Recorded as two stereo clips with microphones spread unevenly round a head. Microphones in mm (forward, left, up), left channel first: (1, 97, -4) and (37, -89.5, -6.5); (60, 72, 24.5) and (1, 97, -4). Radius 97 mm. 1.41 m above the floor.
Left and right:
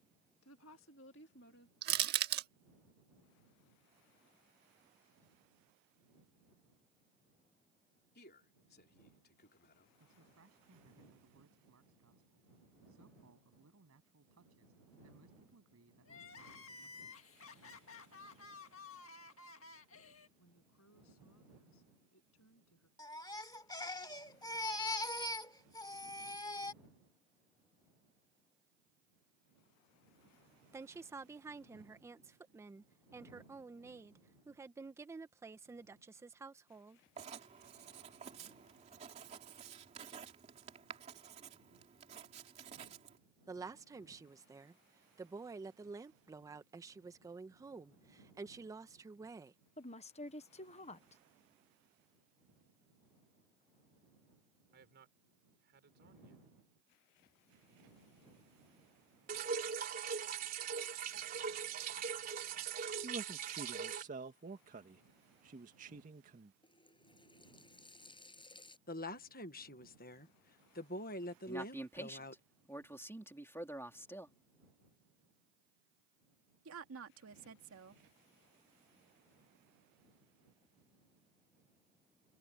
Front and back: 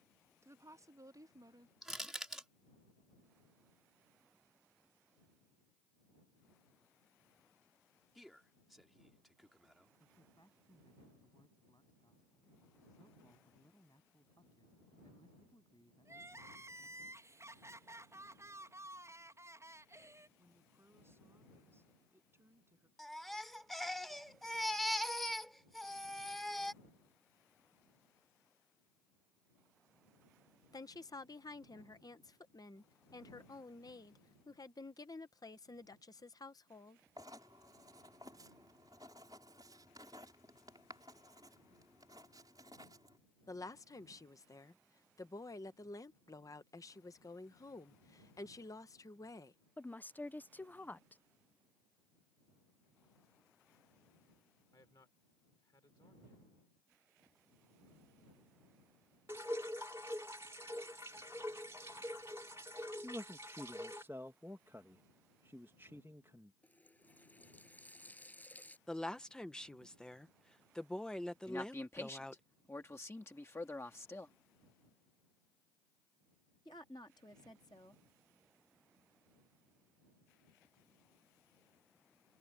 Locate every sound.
0.4 s a woman speaking: 115° left; by 1.7 s 140° left
1.8 s crushing: 95° right
8.2 s a man speaking: 65° left
10.0 s a man speaking: 80° right
16.1 s crying: 120° left
20.4 s a woman speaking: 105° left
23.0 s a baby crying: 40° left
30.7 s a woman speaking: 5° right
37.2 s writing: 135° right
43.5 s a woman speaking: 5° right
49.8 s a woman speaking: 45° left
54.7 s a man speaking: 50° right
59.3 s dripping: 125° right
63.0 s a man speaking: 130° right
66.6 s a running tap: 35° left
68.9 s a woman speaking: 60° left
71.5 s a man speaking: 25° left
76.7 s a woman speaking: 75° right